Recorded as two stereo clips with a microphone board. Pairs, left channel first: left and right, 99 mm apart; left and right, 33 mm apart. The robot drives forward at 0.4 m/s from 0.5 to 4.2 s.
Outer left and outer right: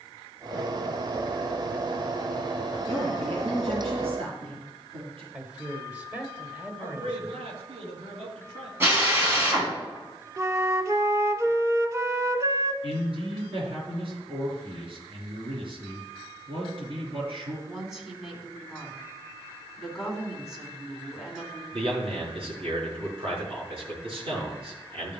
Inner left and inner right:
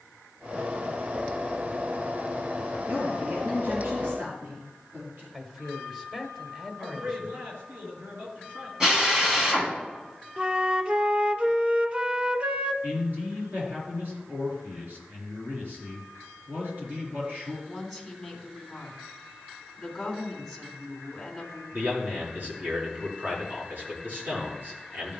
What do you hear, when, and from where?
2.9 s a woman speaking: 70° right (ahead or behind), 4.5 m; by 5.2 s 65° right (ahead or behind), 4.5 m
5.3 s a man speaking: 15° right (ahead or behind), 1.2 m
6.8 s a man speaking: 70° right (ahead or behind), 4.5 m
8.8 s a drill: 25° right (ahead or behind), 3 m
10.4 s a flute: 35° right (ahead or behind), 0.6 m
12.8 s a man speaking: 65° right (ahead or behind), 4.5 m
17.7 s a woman speaking: 5° right (ahead or behind), 2.5 m
21.7 s a man speaking: 65° right (ahead or behind), 5 m